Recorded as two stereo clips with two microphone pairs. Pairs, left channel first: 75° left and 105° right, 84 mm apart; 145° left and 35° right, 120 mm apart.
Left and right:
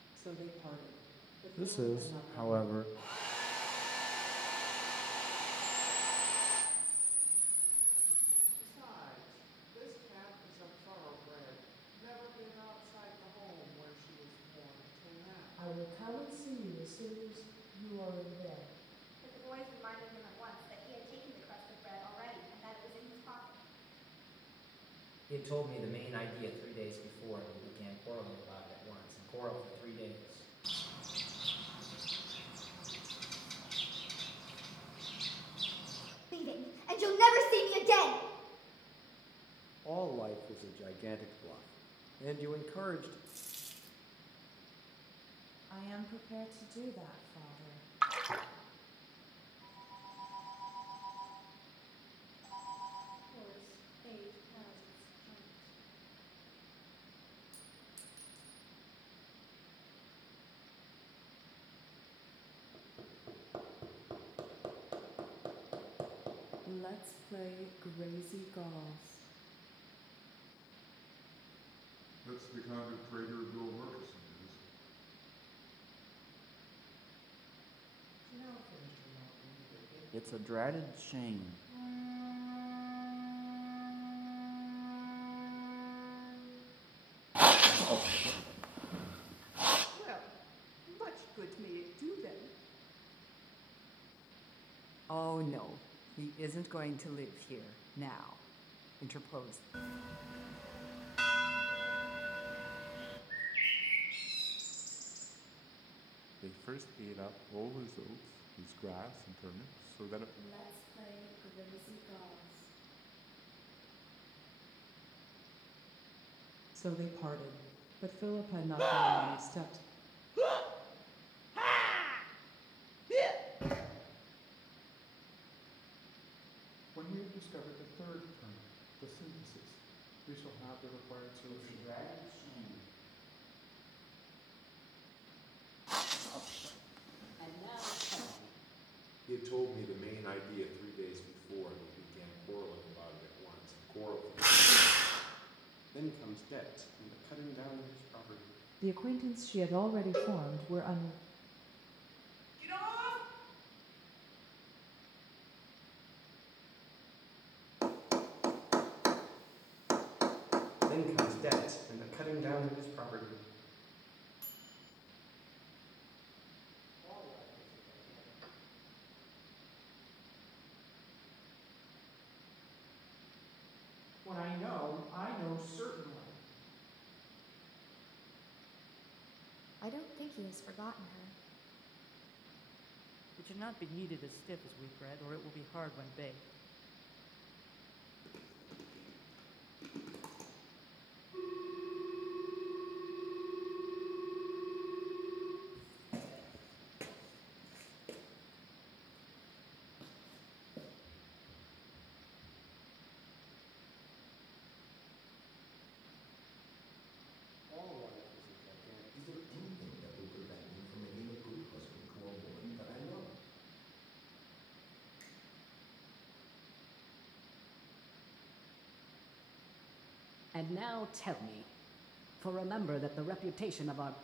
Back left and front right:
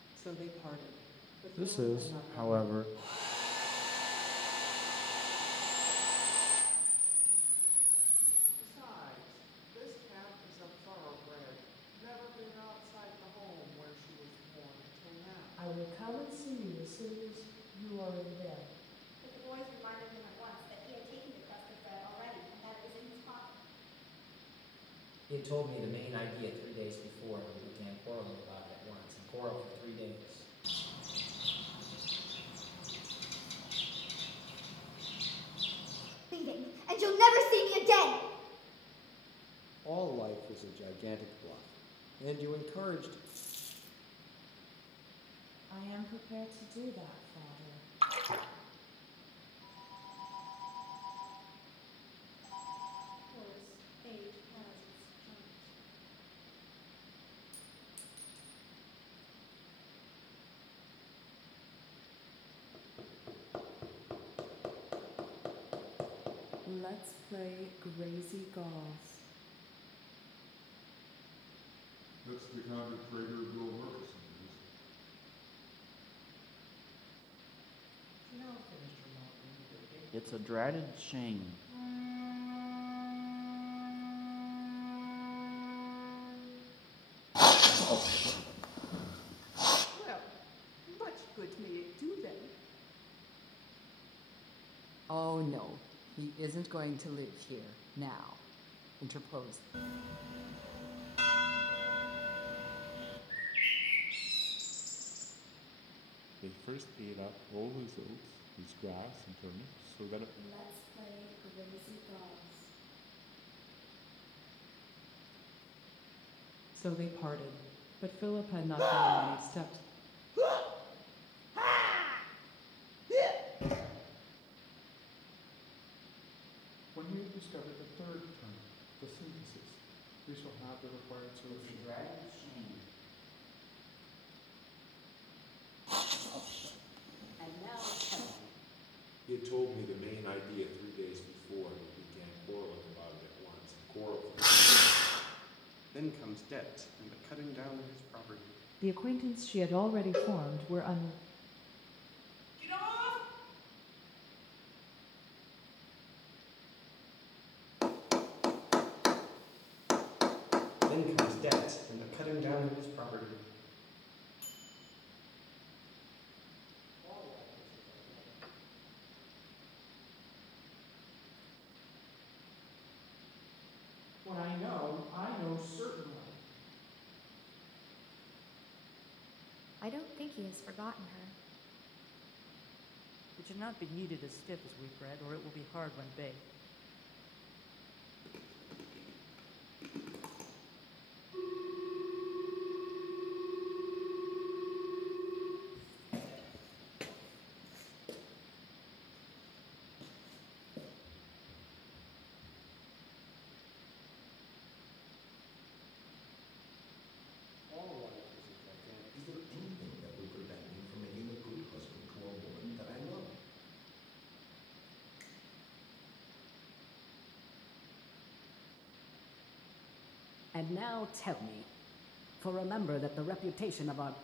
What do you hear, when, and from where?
0.2 s a woman speaking: 135° right, 2 m; by 2.6 s 85° right, 3 m
1.6 s a man speaking: 30° left, 0.6 m
3.0 s a hair dryer: 5° left, 2.5 m
5.6 s a camera shutter: 70° left, 8.5 m
8.6 s a woman speaking: 95° right, 4.5 m
15.6 s a woman speaking: 115° right, 5.5 m
19.2 s a woman speaking: 30° right, 6.5 m
25.3 s a man speaking: 10° left, 3.5 m
30.6 s a bird: 160° left, 1.6 m
36.3 s a shout: 25° left, 1.6 m
39.9 s a man speaking: 135° left, 1.1 m
43.3 s a dropped coin: 165° left, 1.1 m
45.7 s a woman speaking: 20° right, 1.3 m
48.0 s a splash: 25° right, 0.7 m
49.6 s a phone ringing: 55° right, 7.5 m
53.2 s a woman speaking: 95° left, 3 m
57.5 s a clink: 55° right, 2.5 m
62.7 s hammering: 120° right, 1.8 m
66.7 s a woman speaking: 25° left, 0.8 m
72.2 s a man speaking: 20° right, 5.5 m
78.2 s a woman speaking: 105° right, 4 m
80.1 s a man speaking: 105° right, 0.6 m
81.7 s a flute: 125° right, 3.5 m
87.3 s breathing: 170° right, 0.6 m
90.0 s a woman speaking: 155° right, 1.4 m
95.1 s a woman speaking: 15° left, 0.5 m
99.7 s a bell: 15° right, 1.3 m
103.3 s a bird: 100° left, 4.5 m
106.4 s a man speaking: 45° right, 0.7 m
110.4 s a woman speaking: 10° left, 2 m
116.8 s a woman speaking: 140° right, 1.1 m
118.8 s a scream: straight ahead, 0.6 m
123.6 s a door slam: 150° left, 1.5 m
127.0 s a man speaking: 105° left, 1.9 m
131.5 s a man speaking: 75° left, 8 m
135.9 s breathing: 20° right, 0.6 m
137.4 s a man speaking: 80° left, 3 m
139.3 s a man speaking: 110° left, 2.5 m
144.4 s a drill: 165° right, 1.8 m
145.9 s a man speaking: 60° left, 1.6 m
148.8 s a woman speaking: 140° right, 0.7 m
150.1 s a cowbell: 45° left, 2 m
152.6 s a shout: 55° right, 7.5 m
157.8 s a thud: 120° right, 0.5 m
160.9 s a man speaking: 50° right, 3.5 m
164.4 s a microwave: 115° left, 1.0 m
167.0 s a man speaking: 5° left, 4 m
168.4 s a piano: 110° right, 1.5 m
174.2 s a woman speaking: straight ahead, 2 m
179.8 s a woman speaking: 40° left, 1.0 m
183.4 s a man speaking: 95° left, 0.6 m
188.2 s chewing: 40° left, 1.8 m
191.3 s a ringtone: 40° left, 4.5 m
195.8 s footsteps: 155° right, 1.4 m; by 200.9 s 30° right, 2.5 m
201.0 s footsteps: 75° left, 3.5 m; by 202.6 s 85° left, 2.5 m
207.7 s a man speaking: 80° right, 2.5 m
209.1 s a man speaking: 50° left, 4 m
215.2 s a finger snap: 50° left, 3 m
220.5 s a man speaking: 170° right, 0.6 m